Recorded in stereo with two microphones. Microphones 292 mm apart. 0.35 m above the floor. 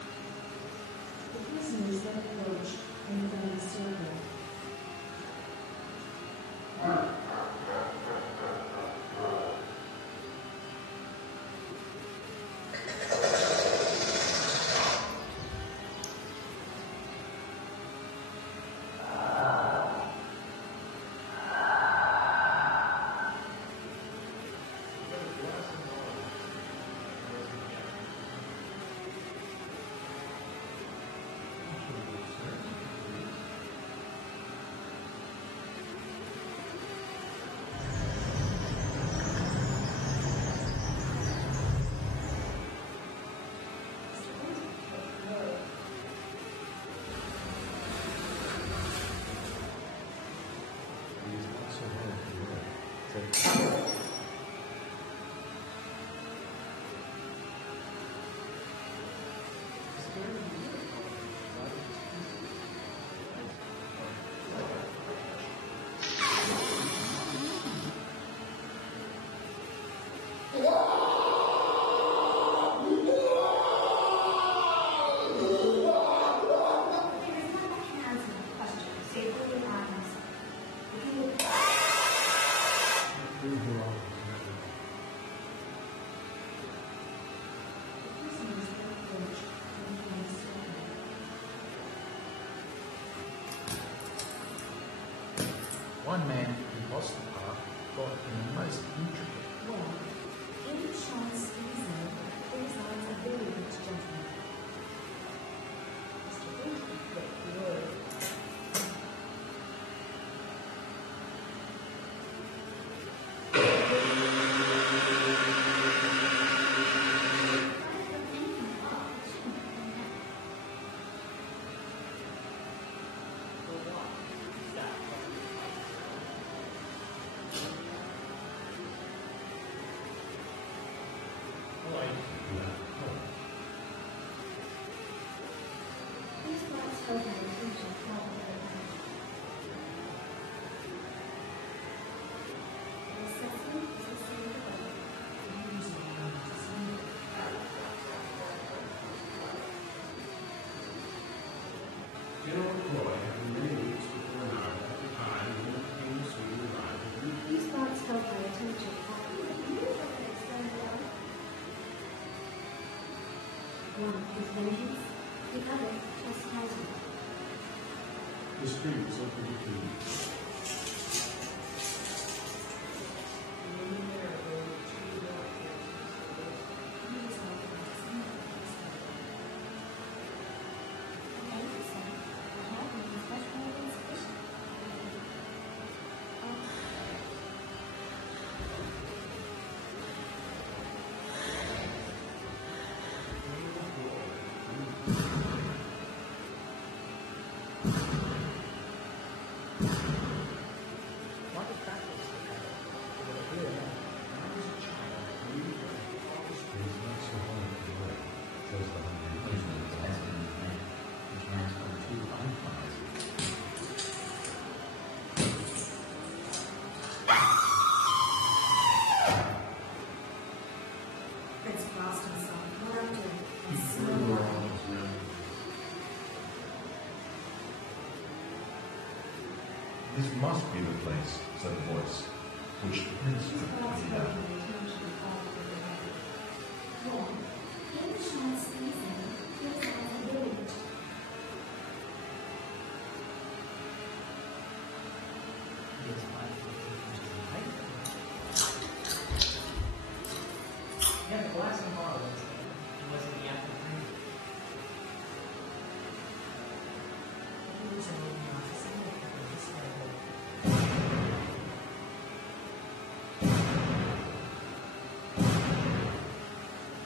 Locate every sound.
1.3 s a woman speaking: 30° left (ahead or behind), 3 m
6.8 s laughter: 40° left (ahead or behind), 2.5 m
12.7 s a drill: 35° right (ahead or behind), 1.0 m
15.1 s a bird: 65° left (ahead or behind), 0.9 m
19.0 s breathing: 30° right (ahead or behind), 1.4 m
25.0 s a man speaking: 30° left (ahead or behind), 1.3 m
31.6 s a man speaking: 40° right (ahead or behind), 1.5 m
37.7 s a bird: 50° right (ahead or behind), 2.5 m
44.1 s a woman speaking: 40° right (ahead or behind), 2 m
47.1 s breathing: 65° right (ahead or behind), 3.5 m
51.2 s a man speaking: 15° left (ahead or behind), 0.9 m
53.3 s breaking glass: 30° left (ahead or behind), 1.8 m
59.9 s a woman speaking: 25° right (ahead or behind), 1.6 m
64.5 s a splash: 55° right (ahead or behind), 1.3 m
66.2 s a cupboard door: 5° right (ahead or behind), 0.7 m
70.5 s a scream: 40° left (ahead or behind), 1.3 m
77.1 s a woman speaking: 25° right (ahead or behind), 3 m
81.4 s a hair dryer: 5° left (ahead or behind), 0.8 m
83.1 s a man speaking: 45° left (ahead or behind), 1.8 m
88.0 s a woman speaking: 55° right (ahead or behind), 2.5 m
93.5 s chewing: 10° left (ahead or behind), 1.1 m
96.0 s a man speaking: 5° right (ahead or behind), 0.9 m
99.6 s a woman speaking: 10° left (ahead or behind), 1.1 m
106.3 s a woman speaking: 20° right (ahead or behind), 1.0 m
108.1 s tape being pulled: 10° left (ahead or behind), 1.0 m
113.5 s a blender: 70° right (ahead or behind), 3 m
117.7 s a woman speaking: 40° right (ahead or behind), 1.7 m
123.7 s a man speaking: 30° left (ahead or behind), 0.9 m
127.5 s tape being pulled: 70° right (ahead or behind), 1.3 m
131.8 s a man speaking: 35° left (ahead or behind), 1.5 m
136.4 s a woman speaking: 35° right (ahead or behind), 1.1 m
143.1 s a woman speaking: 45° left (ahead or behind), 1.4 m
145.5 s a woman speaking: 45° left (ahead or behind), 3.5 m
147.3 s laughter: 30° right (ahead or behind), 1.7 m
152.4 s a man speaking: 40° left (ahead or behind), 3 m
157.4 s a woman speaking: 15° left (ahead or behind), 1.1 m
159.3 s a woman speaking: 10° left (ahead or behind), 2.5 m
163.9 s a woman speaking: 55° right (ahead or behind), 2.0 m
168.6 s a man speaking: 65° right (ahead or behind), 2.5 m
170.0 s crumpling: 45° left (ahead or behind), 3 m
173.6 s a woman speaking: 45° left (ahead or behind), 1.9 m
177.0 s a woman speaking: 30° right (ahead or behind), 3.5 m
181.3 s a woman speaking: 15° left (ahead or behind), 1.5 m
186.6 s whispering: 15° left (ahead or behind), 1.0 m
193.4 s a man speaking: 60° right (ahead or behind), 1.7 m
195.1 s an explosion: 15° left (ahead or behind), 0.6 m
201.5 s a man speaking: 5° left (ahead or behind), 1.0 m
204.3 s a man speaking: 45° left (ahead or behind), 1.9 m
206.7 s a man speaking: 15° left (ahead or behind), 1.3 m
209.3 s a man speaking: 15° right (ahead or behind), 1.7 m
213.2 s chewing: centre (ahead or behind), 2 m
217.3 s a scream: 30° right (ahead or behind), 2 m
221.6 s a woman speaking: 40° right (ahead or behind), 1.7 m
223.7 s a man speaking: 55° right (ahead or behind), 2.5 m
230.1 s a man speaking: 5° right (ahead or behind), 1.4 m
233.4 s a woman speaking: 50° left (ahead or behind), 3 m
237.0 s a woman speaking: 50° right (ahead or behind), 2 m
239.8 s a finger snap: 35° left (ahead or behind), 1.1 m
246.0 s a man speaking: centre (ahead or behind), 1.4 m
248.1 s chewing: 20° left (ahead or behind), 1.0 m
251.2 s a man speaking: 25° right (ahead or behind), 3 m
257.7 s a woman speaking: 30° right (ahead or behind), 1.9 m
260.6 s an explosion: 25° right (ahead or behind), 1.9 m